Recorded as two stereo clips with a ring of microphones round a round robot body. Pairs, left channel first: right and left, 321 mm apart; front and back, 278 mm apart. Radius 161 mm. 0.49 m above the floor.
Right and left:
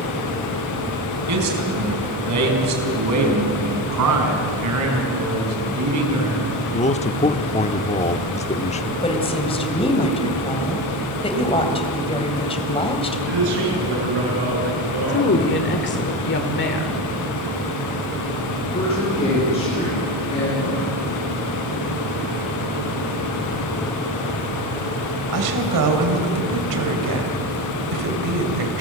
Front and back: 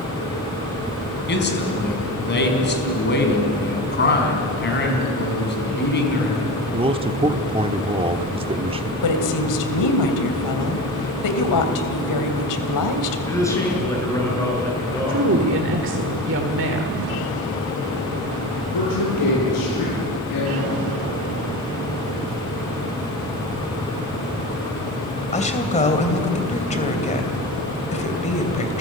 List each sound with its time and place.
1.3 s a man speaking: 50° left, 4.5 m
6.7 s a man speaking: 135° right, 0.9 m
9.0 s a woman speaking: 15° right, 2.5 m
13.3 s a man speaking: 80° left, 7 m
15.1 s a woman speaking: 140° right, 1.3 m
18.7 s a man speaking: 25° right, 8 m
25.3 s a woman speaking: 65° left, 2.5 m